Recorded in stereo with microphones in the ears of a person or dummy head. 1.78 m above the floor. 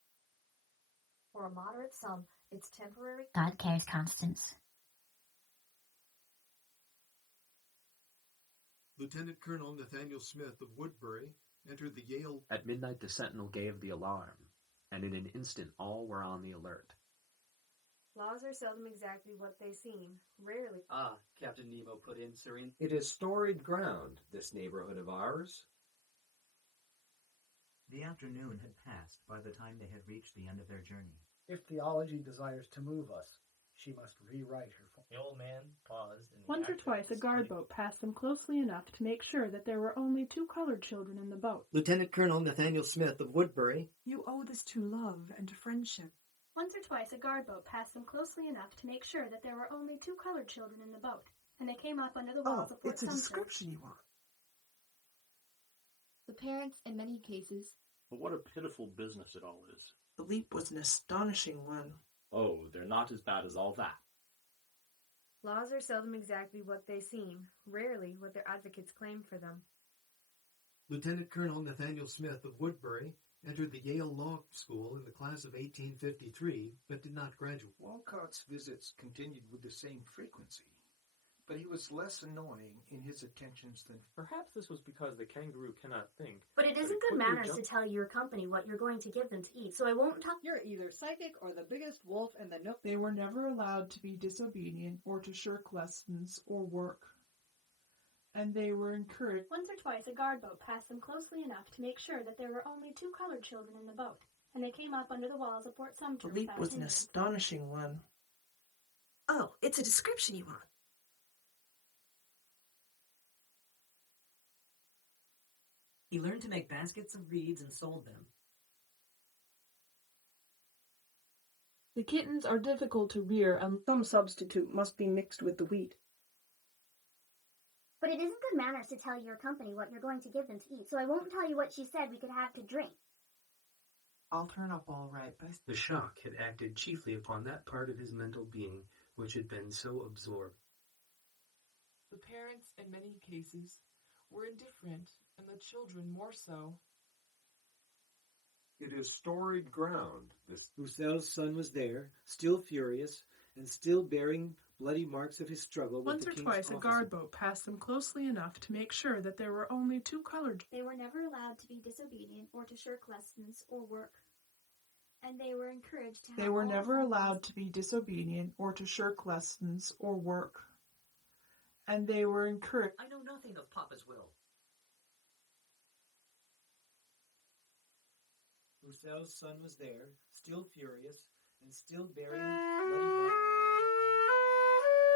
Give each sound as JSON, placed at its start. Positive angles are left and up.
{"t": 1.3, "sound": "a woman speaking", "side_deg": -35, "distance_m": 1.7}
{"t": 3.3, "sound": "a woman speaking", "side_deg": -10, "distance_m": 0.9}
{"t": 9.0, "sound": "a man speaking", "side_deg": 65, "distance_m": 1.2}
{"t": 12.5, "sound": "a man speaking", "side_deg": -15, "distance_m": 0.5}
{"t": 18.1, "sound": "a woman speaking", "side_deg": -35, "distance_m": 1.4}
{"t": 20.9, "sound": "a man speaking", "side_deg": -25, "distance_m": 1.4}
{"t": 22.8, "sound": "a man speaking", "side_deg": -25, "distance_m": 0.8}
{"t": 27.9, "sound": "a man speaking", "side_deg": -45, "distance_m": 1.6}
{"t": 31.5, "sound": "a man speaking", "side_deg": 15, "distance_m": 1.2}
{"t": 35.1, "sound": "a man speaking", "side_deg": -15, "distance_m": 1.8}
{"t": 36.5, "sound": "a woman speaking", "side_deg": 5, "distance_m": 0.6}
{"t": 41.7, "sound": "a man speaking", "side_deg": -35, "distance_m": 0.5}
{"t": 44.1, "sound": "a woman speaking", "side_deg": 30, "distance_m": 0.7}
{"t": 46.5, "sound": "a woman speaking", "side_deg": -55, "distance_m": 1.4}
{"t": 52.5, "sound": "a woman speaking", "side_deg": -20, "distance_m": 0.6}
{"t": 56.3, "sound": "a woman speaking", "side_deg": -20, "distance_m": 0.8}
{"t": 58.1, "sound": "a man speaking", "side_deg": -10, "distance_m": 0.5}
{"t": 60.2, "sound": "a woman speaking", "side_deg": 55, "distance_m": 0.7}
{"t": 62.3, "sound": "a man speaking", "side_deg": -40, "distance_m": 0.6}
{"t": 65.4, "sound": "a woman speaking", "side_deg": 40, "distance_m": 0.6}
{"t": 70.9, "sound": "a man speaking", "side_deg": 40, "distance_m": 1.1}
{"t": 77.8, "sound": "a man speaking", "side_deg": -40, "distance_m": 0.9}
{"t": 84.2, "sound": "a man speaking", "side_deg": 25, "distance_m": 0.7}
{"t": 86.6, "sound": "a woman speaking", "side_deg": -55, "distance_m": 1.0}
{"t": 90.4, "sound": "a woman speaking", "side_deg": -35, "distance_m": 0.6}
{"t": 92.8, "sound": "a woman speaking", "side_deg": -40, "distance_m": 0.7}
{"t": 99.5, "sound": "a woman speaking", "side_deg": -25, "distance_m": 1.6}
{"t": 106.2, "sound": "a woman speaking", "side_deg": 55, "distance_m": 0.9}
{"t": 109.3, "sound": "a woman speaking", "side_deg": 70, "distance_m": 0.5}
{"t": 116.1, "sound": "a man speaking", "side_deg": -40, "distance_m": 1.6}
{"t": 122.0, "sound": "a woman speaking", "side_deg": -25, "distance_m": 0.6}
{"t": 123.9, "sound": "a woman speaking", "side_deg": -30, "distance_m": 0.5}
{"t": 128.0, "sound": "a woman speaking", "side_deg": -15, "distance_m": 0.8}
{"t": 134.3, "sound": "a woman speaking", "side_deg": -35, "distance_m": 1.7}
{"t": 135.7, "sound": "a man speaking", "side_deg": -80, "distance_m": 0.7}
{"t": 142.1, "sound": "a woman speaking", "side_deg": 35, "distance_m": 1.1}
{"t": 148.8, "sound": "a man speaking", "side_deg": -35, "distance_m": 1.4}
{"t": 150.8, "sound": "a man speaking", "side_deg": -55, "distance_m": 1.8}
{"t": 156.1, "sound": "a woman speaking", "side_deg": 80, "distance_m": 0.6}
{"t": 160.7, "sound": "a woman speaking", "side_deg": 40, "distance_m": 0.9}
{"t": 166.4, "sound": "a woman speaking", "side_deg": -20, "distance_m": 1.0}
{"t": 173.0, "sound": "a man speaking", "side_deg": -65, "distance_m": 1.0}
{"t": 178.8, "sound": "a man speaking", "side_deg": -45, "distance_m": 1.3}
{"t": 182.3, "sound": "a flute", "side_deg": 80, "distance_m": 0.5}